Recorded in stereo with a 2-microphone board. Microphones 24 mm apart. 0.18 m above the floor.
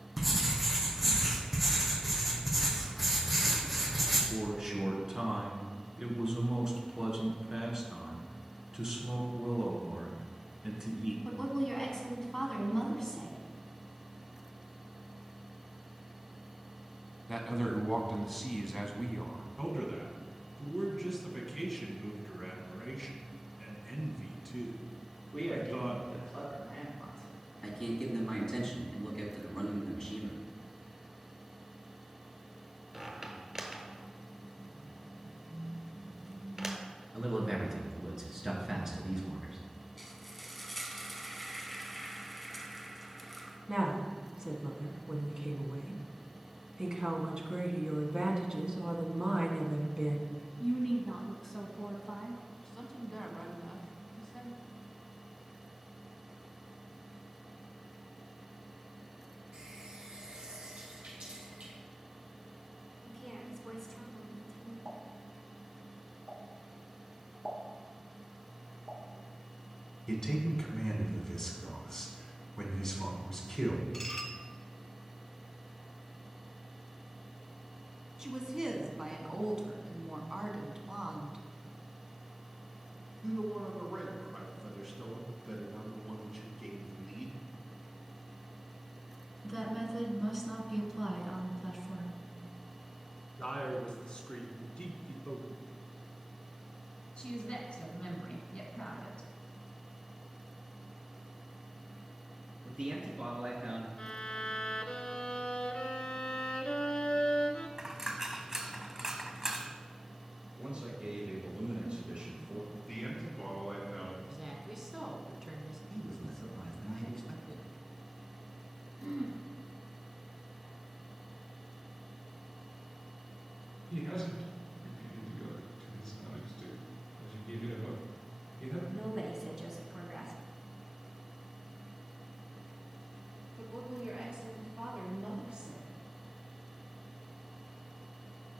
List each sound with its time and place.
0.2 s writing: centre (ahead or behind), 2 m
4.3 s a man speaking: 25° right (ahead or behind), 1.8 m
11.2 s a woman speaking: 25° left (ahead or behind), 1.7 m
17.3 s a man speaking: 5° left (ahead or behind), 1.0 m
19.6 s a man speaking: 5° left (ahead or behind), 1.5 m
25.3 s a man speaking: 25° left (ahead or behind), 1.8 m
27.6 s a man speaking: 20° left (ahead or behind), 1.7 m
32.9 s a squeak: 25° right (ahead or behind), 1.2 m
37.1 s a man speaking: 20° right (ahead or behind), 2.5 m
40.0 s frying: 5° left (ahead or behind), 1.0 m
43.7 s a woman speaking: 40° right (ahead or behind), 1.4 m
50.6 s a woman speaking: 10° left (ahead or behind), 1.5 m
52.6 s a woman speaking: 20° left (ahead or behind), 1.1 m
59.5 s a running tap: 55° right (ahead or behind), 3.5 m
63.0 s a woman speaking: 15° left (ahead or behind), 1.2 m
64.8 s a pop: 40° right (ahead or behind), 0.9 m
70.1 s a man speaking: 20° left (ahead or behind), 1.4 m
73.9 s dishes clattering: 5° left (ahead or behind), 0.8 m
78.2 s a woman speaking: 30° right (ahead or behind), 1.3 m
83.2 s a man speaking: 10° right (ahead or behind), 1.6 m
89.4 s a woman speaking: 5° right (ahead or behind), 1.5 m
93.4 s a man speaking: 40° left (ahead or behind), 1.3 m
97.2 s a woman speaking: 45° left (ahead or behind), 1.9 m
102.7 s a man speaking: 60° right (ahead or behind), 2.5 m
104.0 s a violin: 40° left (ahead or behind), 0.6 m
107.8 s a dropped coin: 25° right (ahead or behind), 1.4 m
110.6 s a man speaking: 60° right (ahead or behind), 3.5 m
112.7 s a man speaking: 10° left (ahead or behind), 2.5 m
114.2 s a woman speaking: 25° right (ahead or behind), 1.4 m
115.9 s a man speaking: 20° left (ahead or behind), 1.4 m
119.0 s throat clearing: 75° right (ahead or behind), 3.5 m
123.9 s a man speaking: 25° left (ahead or behind), 3 m
128.9 s a woman speaking: 15° right (ahead or behind), 2 m
133.6 s a woman speaking: 70° right (ahead or behind), 3.5 m